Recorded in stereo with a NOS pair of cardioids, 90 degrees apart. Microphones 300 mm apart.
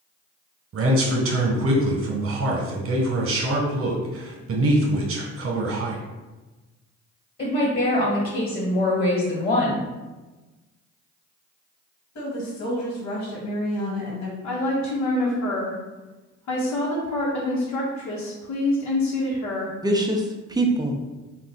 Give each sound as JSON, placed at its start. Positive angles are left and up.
{"t": 0.7, "sound": "a man speaking", "azimuth_deg": -50, "distance_m": 1.3}
{"t": 7.4, "sound": "a woman speaking", "azimuth_deg": 30, "distance_m": 1.6}
{"t": 12.2, "sound": "a woman speaking", "azimuth_deg": 60, "distance_m": 1.4}
{"t": 14.4, "sound": "a woman speaking", "azimuth_deg": 65, "distance_m": 1.1}
{"t": 19.8, "sound": "a woman speaking", "azimuth_deg": -15, "distance_m": 0.6}